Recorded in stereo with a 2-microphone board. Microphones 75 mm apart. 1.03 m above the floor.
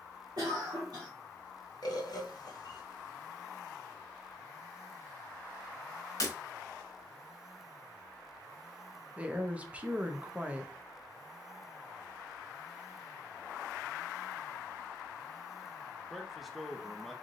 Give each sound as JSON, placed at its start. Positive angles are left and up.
{"t": 0.4, "sound": "a cough", "side_deg": -60, "distance_m": 1.3}
{"t": 1.8, "sound": "a bird", "side_deg": 60, "distance_m": 0.9}
{"t": 6.2, "sound": "breaking glass", "side_deg": 50, "distance_m": 1.2}
{"t": 9.2, "sound": "a woman speaking", "side_deg": -20, "distance_m": 0.7}
{"t": 16.1, "sound": "a man speaking", "side_deg": 0, "distance_m": 0.7}